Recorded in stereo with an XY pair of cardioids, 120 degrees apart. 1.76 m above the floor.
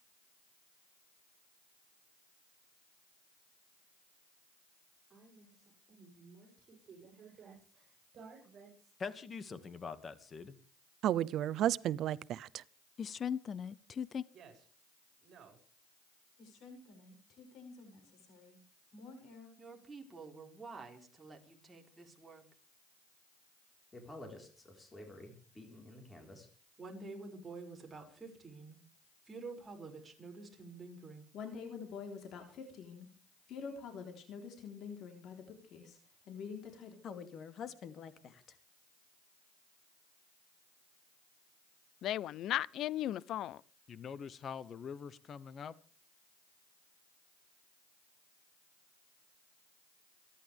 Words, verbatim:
Can't she do something about that, Sid? How would your husband like that? To strengthen it, two things. Yes. No. To strengthen it, two things are necessary. More air. Your people were wise to let you take this work. The apologists of slavery, beaten in the canvas. One day when the boy was about fifteen, Fyodor Pavlovich noticed him lingering. One day when the boy was about fifteen, Fyodor Pavlovich noticed him lingering by the bookcase and reading the title. How would your husband like that? They were not in uniform. You notice how the river's coming up?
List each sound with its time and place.
5.1 s a woman speaking: 25° right, 6.5 m; by 8.9 s 45° right, 10.5 m
9.0 s a man speaking: 30° left, 1.9 m
11.0 s a woman speaking: 65° right, 0.6 m
13.0 s a woman speaking: 40° left, 0.6 m
14.3 s a man speaking: 50° right, 6 m
16.4 s a woman speaking: 65° left, 8 m
19.6 s a woman speaking: 15° right, 4 m
23.9 s a man speaking: 15° left, 4.5 m
26.8 s a woman speaking: 20° right, 6 m
31.3 s a woman speaking: 60° left, 3.5 m
37.0 s a woman speaking: 50° left, 2.5 m
42.0 s a woman speaking: 65° left, 0.5 m
43.9 s a man speaking: 45° left, 1.0 m